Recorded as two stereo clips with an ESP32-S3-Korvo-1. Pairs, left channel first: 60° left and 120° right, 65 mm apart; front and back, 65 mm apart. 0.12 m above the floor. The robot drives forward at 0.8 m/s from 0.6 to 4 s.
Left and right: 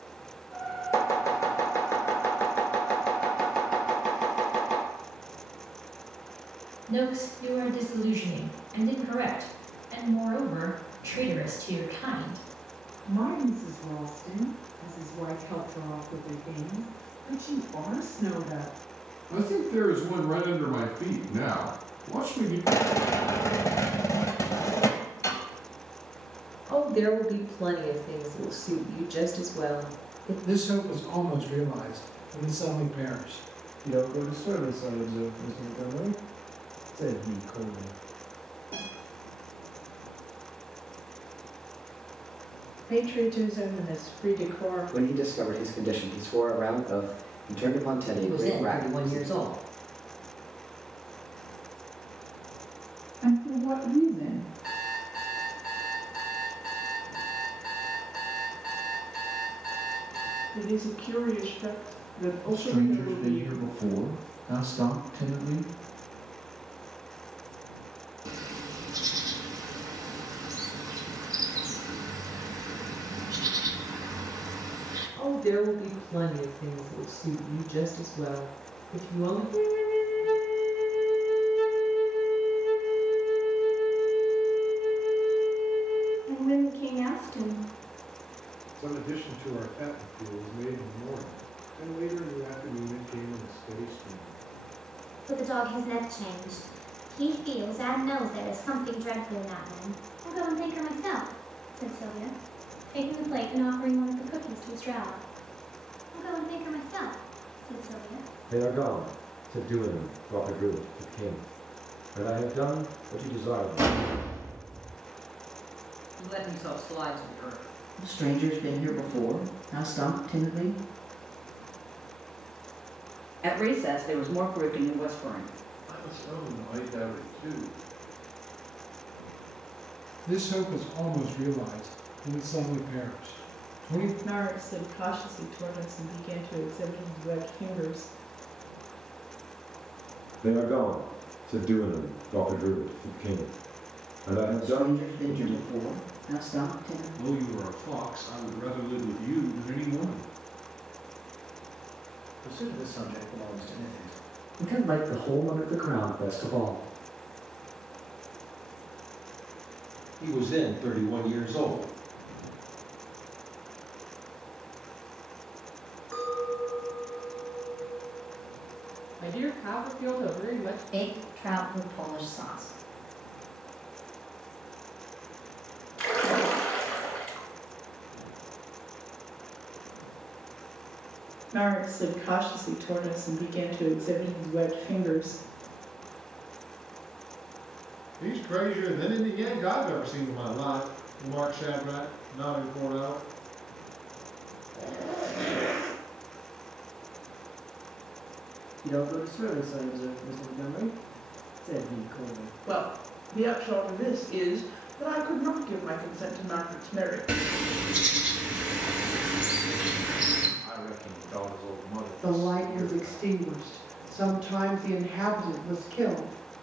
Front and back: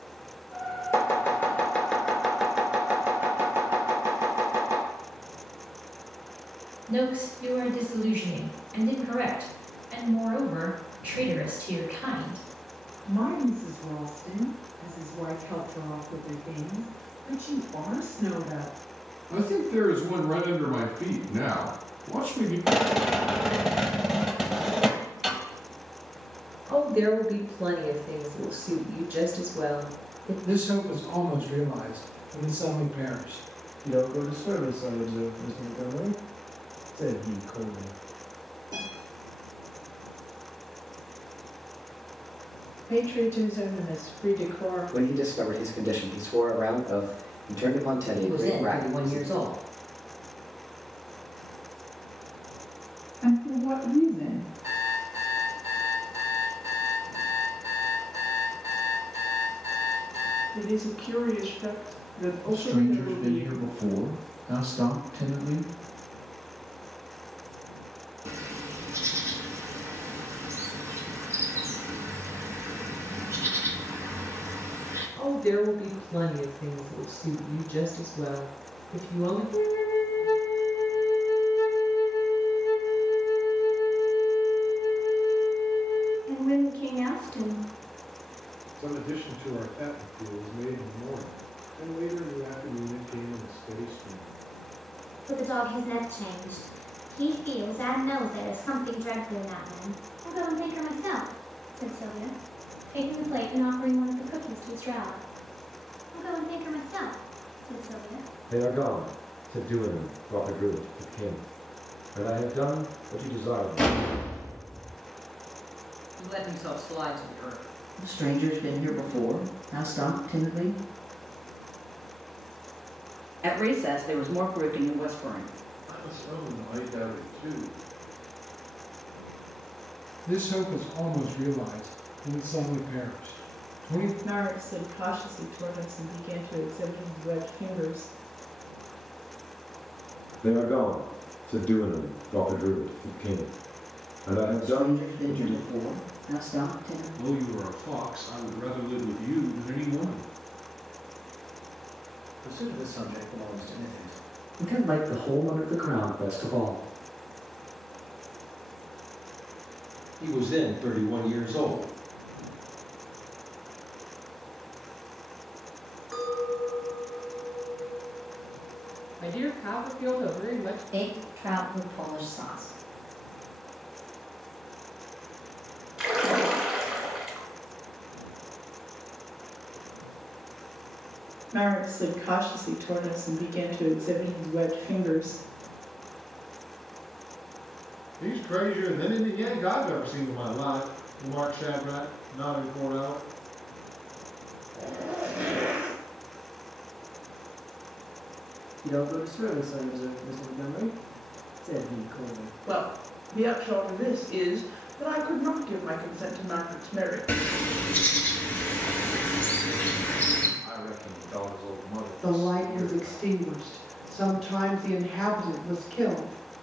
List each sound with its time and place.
0.9 s chopping: 35° left, 1.5 m; by 4.8 s 150° left, 1.8 m
6.9 s a woman speaking: 120° right, 1.8 m
13.1 s a woman speaking: 145° right, 2 m
19.3 s a man speaking: 135° right, 2.5 m
22.7 s a rattle: 95° left, 0.5 m
26.7 s a woman speaking: 155° left, 1.2 m
30.4 s a man speaking: 165° left, 1.2 m
33.8 s a man speaking: 105° right, 1.7 m
38.7 s a guitar: 175° right, 2.5 m
42.9 s a woman speaking: 10° right, 1.2 m
44.9 s a man speaking: 170° right, 2.5 m
48.2 s a man speaking: 165° left, 1.5 m
53.2 s a woman speaking: 75° right, 1.8 m
54.6 s an alarm clock: 165° left, 1.2 m
60.5 s a woman speaking: 85° left, 1.1 m
62.5 s a man speaking: 150° right, 2 m
68.2 s a bird: 135° right, 0.6 m
75.2 s a woman speaking: 20° left, 1.2 m
79.5 s a flute: 30° right, 0.5 m
86.3 s a woman speaking: 40° left, 1.1 m
88.8 s a man speaking: 135° right, 2 m
95.3 s a woman speaking: straight ahead, 1.2 m
100.2 s a woman speaking: 160° left, 1.8 m
106.1 s a woman speaking: 125° left, 1.2 m
108.5 s a man speaking: 20° left, 1.2 m
113.8 s an explosion: 85° right, 1.3 m
116.2 s a man speaking: 100° left, 1.2 m
118.0 s a man speaking: 165° left, 1.8 m
123.4 s a woman speaking: 165° right, 2.5 m
125.9 s a man speaking: straight behind, 2.5 m
130.3 s a man speaking: 25° right, 1.4 m
134.2 s a woman speaking: 145° left, 1.7 m
140.4 s a man speaking: 65° right, 1.6 m
144.5 s a man speaking: 165° left, 2.5 m
147.2 s a man speaking: 115° left, 1.1 m
152.4 s a man speaking: 175° left, 2.5 m
154.6 s a man speaking: 145° right, 1.7 m
160.2 s a man speaking: 160° right, 1.6 m
166.1 s a clink: 95° left, 0.8 m
169.2 s a woman speaking: 5° left, 1.3 m
170.9 s a woman speaking: 170° left, 2 m
176.0 s a splash: 115° left, 0.9 m
181.5 s a woman speaking: 165° right, 2 m
188.2 s a man speaking: 40° right, 1.4 m
194.8 s a zipper: 145° left, 0.9 m
198.8 s a man speaking: 115° left, 1.4 m
202.7 s a woman speaking: 165° left, 1.5 m
207.3 s a bird: 60° right, 0.9 m
210.6 s a man speaking: 160° left, 1.7 m
212.2 s a woman speaking: 80° right, 1.5 m